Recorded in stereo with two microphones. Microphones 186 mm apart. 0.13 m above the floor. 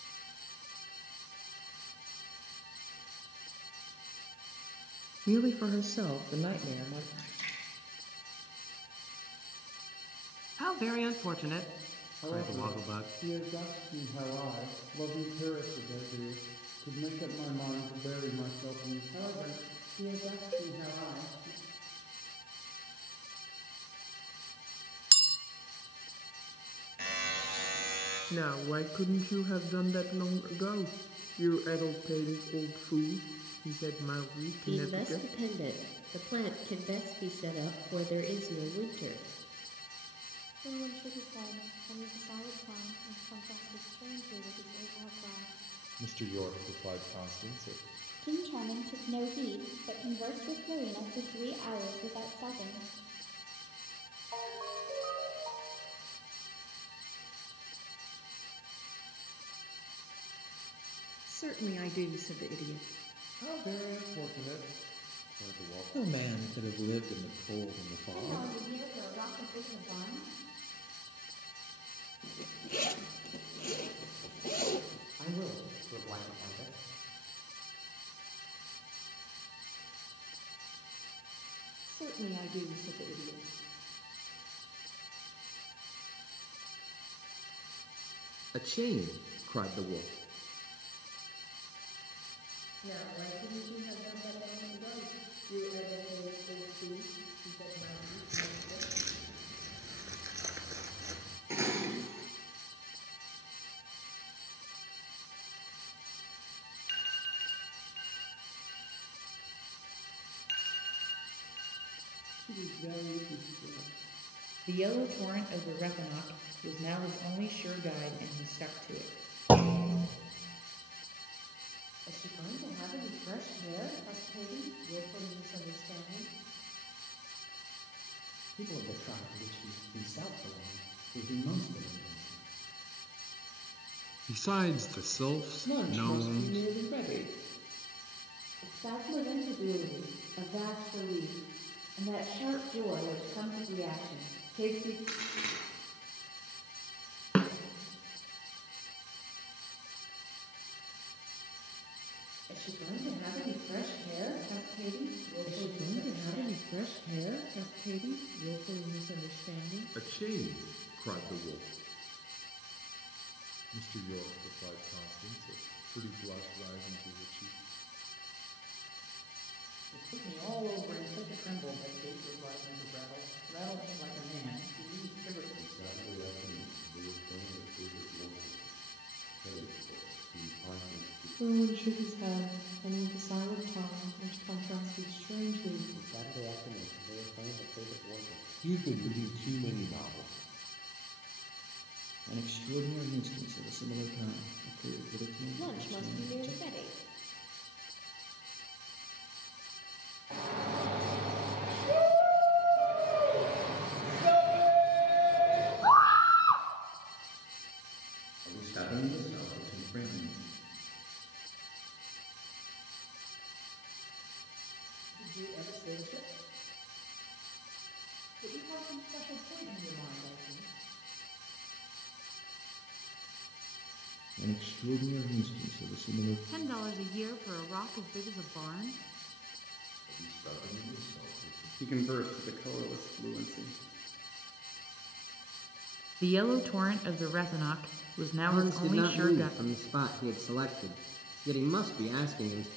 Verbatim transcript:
Merely for herself, the nightmare might. How very unfortunate, cried the Wogglebug. She has asked me how I, loving Paris as I do, could make up my mind to bury myself in the sea. However, she has asked me how I... Now, why couldn't you have done that long ago, you addle-pated old fool? He said mildly. Being less dependent, the plant can best be set up where there is no winter. Everyone shook his head, and with a solid tongue, and contrasted strangely with his late outcry. Mister York, replied Constance. King Charming took no heed, but conversed with Florina for three hours without stopping. Certainly I do, said the idiot. How very unfortunate, cried the Wogglebug. No man could have lived in the cold and the fog. I know you here for a rock and fish and barn. I will, replied the Countess. Certainly I do, said the idiot. A chain, cried the wolf. Now, why couldn't you have done that long ago? You addle-pated old fool, he said mildly. It is very difficult. The yellow torrent of the Reckanock was now his only sure guide, and he stuck to it. Is she going to have any fresh hair? asked Peggy, willfully misunderstanding. People of the tribe to which he himself belonged would be most of them. Besides the sylphs, Lunch gnomes... must be nearly ready. That's what incredulity, a vast relief, and that sharp joy which comes with reaction. Casey... Is she going to have any fresh hair? asked Katie. Is she going to have any fresh hair? asked Katie, willfully misunderstanding. A chain, cried the wolf. Mister York, replied Constance, a pretty blush rising to her cheek. It put me all over in such a tremble that Kate replied to Missus Rattle. Rattle ain't like a man. He needs everything. Exactly after me, they were playing their favorite woman. Erwin shook his head, and with a silent tongue, which contrasted strangely. Saturday afternoon, they were playing their favorite war game. You've been reading too many novels. An extraordinary instance of a similar kind occurred with a team. Lunch must be nearly ready. Are we studying this novel to bring Did you ever sail a ship? But you have some special point in your mind, I think. An extraordinary instance of a similar... Ten dollars a year for a rock as big as a barn? He conversed with a colorless fluency. The yellow torrent of the Reckanock was now his only sure guide. From the spot he had selected, yet he must be asking himself.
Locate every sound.
5.3 s a woman speaking: 5° left (ahead or behind), 1.1 m; by 7.0 s 35° right (ahead or behind), 2.5 m
7.1 s a splash: 35° left (ahead or behind), 5 m
10.6 s a man speaking: 5° left (ahead or behind), 1.2 m
12.2 s a man speaking: 20° left (ahead or behind), 3.5 m
19.1 s a man speaking: 60° right (ahead or behind), 4 m
20.5 s a cowbell: centre (ahead or behind), 0.5 m
25.1 s a bell: 30° right (ahead or behind), 0.8 m
27.0 s a buzzer: 50° right (ahead or behind), 8 m
28.3 s a woman speaking: 15° left (ahead or behind), 1.2 m
34.7 s a woman speaking: 35° right (ahead or behind), 2 m
40.6 s a woman speaking: 10° right (ahead or behind), 3.5 m
46.0 s a man speaking: 40° right (ahead or behind), 2.5 m
48.2 s a woman speaking: 35° right (ahead or behind), 3.5 m
54.3 s a ringtone: 25° right (ahead or behind), 8 m
61.3 s a woman speaking: 55° left (ahead or behind), 1.9 m
63.4 s a man speaking: 20° left (ahead or behind), 2.5 m
65.9 s a man speaking: 30° left (ahead or behind), 2 m
68.1 s a woman speaking: 45° right (ahead or behind), 7.5 m
72.2 s a zipper: 55° left (ahead or behind), 0.9 m
75.2 s a man speaking: 25° right (ahead or behind), 7.5 m
81.9 s a woman speaking: 30° right (ahead or behind), 3 m
88.5 s a man speaking: 25° right (ahead or behind), 1.2 m
92.8 s a woman speaking: 70° left (ahead or behind), 7 m
97.8 s keys jangling: 15° right (ahead or behind), 1.6 m
101.5 s dishes clattering: 15° right (ahead or behind), 1.7 m
106.9 s an alarm: 65° left (ahead or behind), 3.5 m
112.5 s a woman speaking: 45° left (ahead or behind), 3 m
114.7 s a woman speaking: 55° right (ahead or behind), 3 m
119.5 s a clunk: 10° right (ahead or behind), 1.4 m
122.1 s a woman speaking: 20° right (ahead or behind), 6.5 m
128.6 s a man speaking: 40° left (ahead or behind), 5 m
134.3 s a man speaking: centre (ahead or behind), 1.0 m
135.7 s a woman speaking: 70° left (ahead or behind), 3.5 m
138.6 s a woman speaking: 35° right (ahead or behind), 4.5 m
145.1 s a crack: 50° left (ahead or behind), 9.5 m
147.3 s a snare drum: 5° left (ahead or behind), 1.3 m
152.5 s a woman speaking: 45° right (ahead or behind), 8 m
155.5 s a woman speaking: 40° right (ahead or behind), 1.7 m
159.9 s a man speaking: 5° left (ahead or behind), 1.9 m
163.7 s a man speaking: 40° left (ahead or behind), 2 m
169.9 s a man speaking: 10° right (ahead or behind), 8 m
175.5 s a man speaking: 45° left (ahead or behind), 5.5 m
181.4 s a woman speaking: 40° right (ahead or behind), 4.5 m
185.9 s a man speaking: 20° right (ahead or behind), 3.5 m
188.6 s a man speaking: 35° left (ahead or behind), 3.5 m
192.3 s a man speaking: 60° right (ahead or behind), 3.5 m
195.6 s a woman speaking: 35° left (ahead or behind), 3 m
200.3 s a shout: 50° right (ahead or behind), 9.5 m
205.8 s a scream: 20° left (ahead or behind), 1.2 m
208.4 s a man speaking: 75° left (ahead or behind), 8.5 m
215.1 s a man speaking: 75° right (ahead or behind), 6 m
218.4 s a woman speaking: 40° right (ahead or behind), 4 m
224.4 s a man speaking: 35° left (ahead or behind), 1.8 m
226.5 s a woman speaking: centre (ahead or behind), 1.3 m
230.1 s a man speaking: 65° left (ahead or behind), 5.5 m
231.8 s a man speaking: 10° left (ahead or behind), 2 m
236.2 s a woman speaking: 10° right (ahead or behind), 1.2 m
238.5 s a man speaking: 25° right (ahead or behind), 1.2 m